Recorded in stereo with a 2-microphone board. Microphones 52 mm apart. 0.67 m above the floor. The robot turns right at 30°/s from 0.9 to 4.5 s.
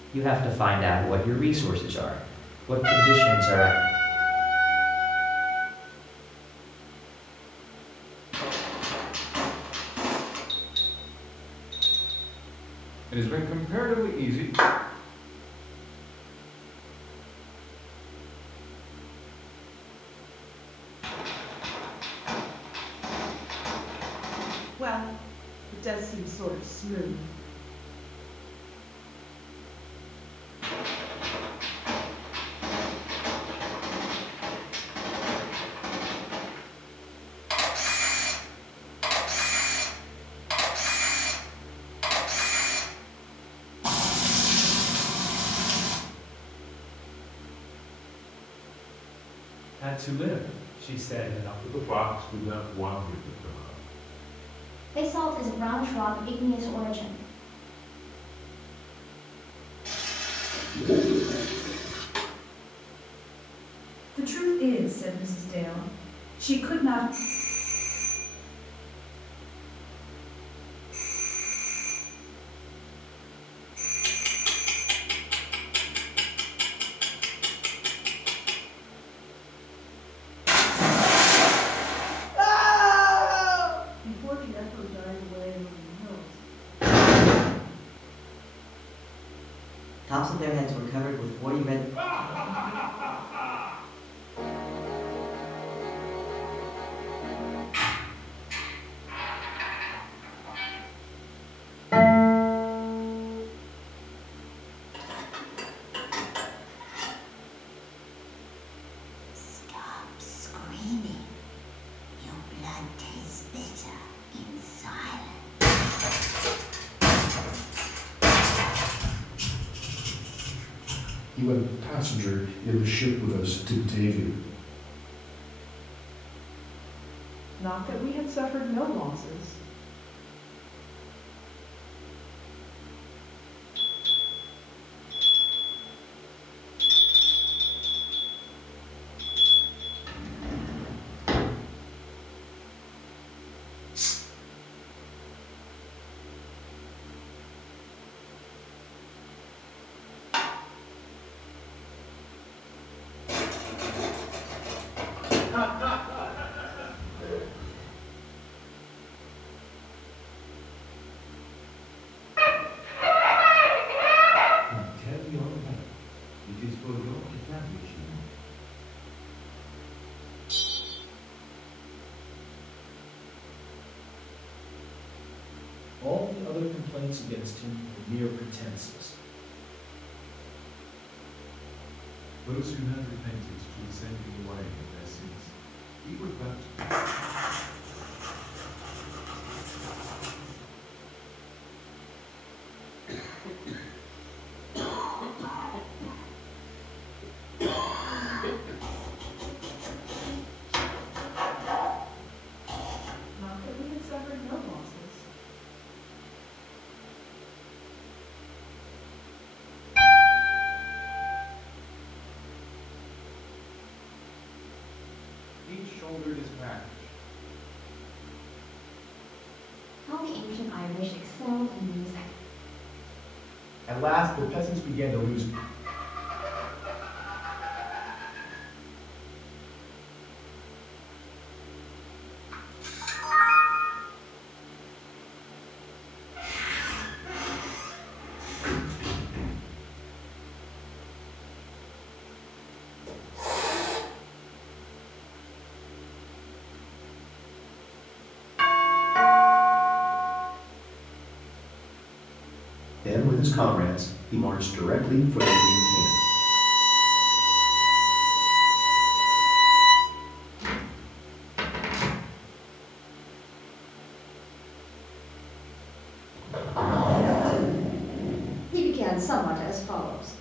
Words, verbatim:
You have to find out what your resources are, what conditions are at. It has been comparatively easy. Well, it does seem sort of smooth. Had to live, she said, and after the fox, we left wandering with the hut. Basalt is a brownish rock of igneous origin. The truth is, said Missus Dale, she could not. Before the echo died away among the hills. Tops of their heads were covered with warty red. Stop screaming. Your blood tastes bitter in silence. He went passenger in the ship with us to Batavia. Not that we had suffered no losses. Tell me all about it. It is for your advantage, you know. All the other complaints against him were mere pretenses. Those who had repented to the sending away of their sins, he would baptize. Not that we had suffered no losses. Each shouldered his package. How the ancient Irish excelled in music. At last, the peasants began to lose. Then, with his comrades, he marched directly for the Indian camp. He began somewhat as follows.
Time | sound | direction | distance
0.1 | a man speaking | 15° right (ahead or behind) | 0.7 m
2.8 | a trumpet | 150° left | 1.9 m
8.3 | a gunshot | 25° right (ahead or behind) | 1.0 m
10.5 | a bell | 10° left (ahead or behind) | 1.2 m
13.1 | a man speaking | 35° right (ahead or behind) | 0.6 m
14.5 | a clap | 30° right (ahead or behind) | 0.9 m
21.0 | a gunshot | 5° right (ahead or behind) | 0.8 m
24.8 | a woman speaking | 40° right (ahead or behind) | 0.6 m
30.6 | a gunshot | 35° right (ahead or behind) | 1.4 m
37.5 | a camera shutter | 15° left (ahead or behind) | 1.2 m
43.8 | frying | 30° right (ahead or behind) | 1.1 m
49.8 | a man speaking | 25° left (ahead or behind) | 1.0 m
51.6 | a man speaking | 30° left (ahead or behind) | 1.7 m
54.9 | a woman speaking | 35° left (ahead or behind) | 1.1 m
59.9 | a toilet flushing | 20° left (ahead or behind) | 0.9 m
62.1 | a snare drum | 15° left (ahead or behind) | 0.6 m
64.2 | a woman speaking | 40° left (ahead or behind) | 1.7 m
67.1 | a doorbell | 25° left (ahead or behind) | 1.5 m
74.0 | ticking | 35° left (ahead or behind) | 0.5 m
80.5 | a splash | 55° right (ahead or behind) | 1.1 m
82.3 | a scream | 40° left (ahead or behind) | 1.4 m
84.0 | a woman speaking | 50° right (ahead or behind) | 0.7 m
86.8 | an explosion | 25° right (ahead or behind) | 0.8 m
90.1 | a man speaking | 25° right (ahead or behind) | 0.9 m
91.9 | laughter | 15° right (ahead or behind) | 1.7 m
94.4 | a piano | 80° left | 1.3 m
97.7 | a squeak | 5° right (ahead or behind) | 1.6 m
101.9 | a guitar | 10° left (ahead or behind) | 1.7 m
104.9 | dishes clattering | 20° right (ahead or behind) | 1.1 m
109.3 | whispering | centre (ahead or behind) | 0.5 m
115.6 | breaking glass | 60° right (ahead or behind) | 1.3 m
118.4 | writing | 10° left (ahead or behind) | 1.8 m
121.4 | a man speaking | 20° right (ahead or behind) | 1.3 m
127.6 | a woman speaking | 45° left (ahead or behind) | 0.8 m
133.8 | a bell | 50° left (ahead or behind) | 1.5 m
140.1 | a drawer | 65° right (ahead or behind) | 0.7 m
143.9 | cutlery clinking | 20° left (ahead or behind) | 1.0 m
150.3 | tapping | 15° right (ahead or behind) | 0.7 m
153.3 | a drawer | 65° left (ahead or behind) | 1.0 m
155.5 | laughter | 30° right (ahead or behind) | 1.9 m
162.4 | a scream | 65° left (ahead or behind) | 1.6 m
164.7 | a man speaking | 30° right (ahead or behind) | 1.1 m
170.5 | a bell | 30° right (ahead or behind) | 0.8 m
176.0 | a man speaking | 30° right (ahead or behind) | 0.7 m
182.4 | a man speaking | 5° left (ahead or behind) | 1.5 m
186.8 | writing | 55° right (ahead or behind) | 0.6 m
193.1 | a cough | 45° left (ahead or behind) | 1.2 m
198.8 | chopping | 10° left (ahead or behind) | 0.9 m
203.3 | a woman speaking | 40° right (ahead or behind) | 1.8 m
210.0 | a piano | 10° left (ahead or behind) | 1.6 m
215.7 | a man speaking | 20° left (ahead or behind) | 0.8 m
220.1 | a woman speaking | 10° left (ahead or behind) | 1.6 m
223.9 | a man speaking | 20° right (ahead or behind) | 1.8 m
225.5 | a squeak | 10° left (ahead or behind) | 0.9 m
232.5 | a camera shutter | 20° left (ahead or behind) | 2.0 m
236.3 | a cupboard door | 50° right (ahead or behind) | 1.3 m
243.0 | a hiss | 75° right (ahead or behind) | 1.2 m
248.6 | a doorbell | 15° right (ahead or behind) | 1.0 m
253.0 | a man speaking | 30° left (ahead or behind) | 1.1 m
255.4 | a violin | 35° left (ahead or behind) | 1.6 m
260.6 | a cupboard door | 75° right (ahead or behind) | 0.5 m
266.4 | a zipper | 40° right (ahead or behind) | 1.4 m
268.7 | a woman speaking | 55° left (ahead or behind) | 0.9 m